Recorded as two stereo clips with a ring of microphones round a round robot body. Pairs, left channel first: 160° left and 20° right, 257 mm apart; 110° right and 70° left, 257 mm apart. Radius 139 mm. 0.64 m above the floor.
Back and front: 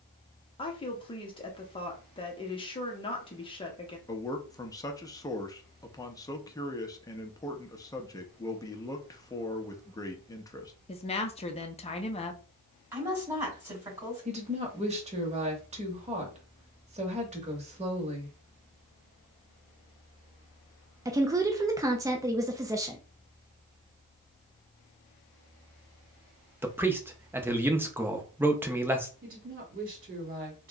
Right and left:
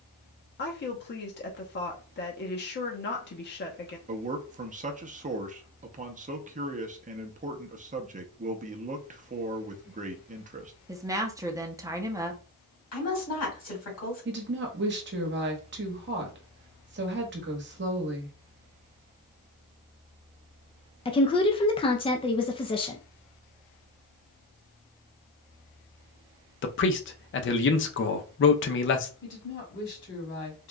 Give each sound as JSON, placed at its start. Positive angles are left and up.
{"t": 0.6, "sound": "a woman speaking", "azimuth_deg": -140, "distance_m": 0.9}
{"t": 4.1, "sound": "a man speaking", "azimuth_deg": 95, "distance_m": 0.7}
{"t": 10.9, "sound": "a woman speaking", "azimuth_deg": 130, "distance_m": 0.7}
{"t": 12.9, "sound": "a woman speaking", "azimuth_deg": -105, "distance_m": 2.5}
{"t": 14.2, "sound": "a woman speaking", "azimuth_deg": 35, "distance_m": 1.1}
{"t": 21.1, "sound": "a woman speaking", "azimuth_deg": -80, "distance_m": 0.5}
{"t": 26.6, "sound": "a man speaking", "azimuth_deg": -100, "distance_m": 0.6}
{"t": 29.2, "sound": "a woman speaking", "azimuth_deg": -75, "distance_m": 1.5}